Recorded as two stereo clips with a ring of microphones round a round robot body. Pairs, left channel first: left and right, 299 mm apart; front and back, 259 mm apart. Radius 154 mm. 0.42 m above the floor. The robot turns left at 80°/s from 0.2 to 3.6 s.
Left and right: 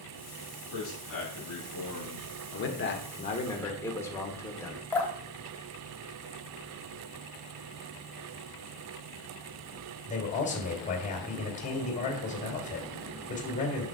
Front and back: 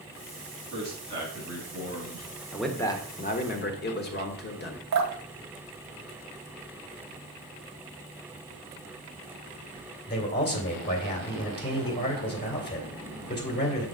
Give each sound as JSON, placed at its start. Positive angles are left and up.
{"t": 0.7, "sound": "a man speaking", "azimuth_deg": 140, "distance_m": 3.5}
{"t": 2.5, "sound": "a man speaking", "azimuth_deg": 100, "distance_m": 1.1}
{"t": 4.9, "sound": "dripping", "azimuth_deg": 175, "distance_m": 1.2}
{"t": 10.1, "sound": "a man speaking", "azimuth_deg": 35, "distance_m": 2.0}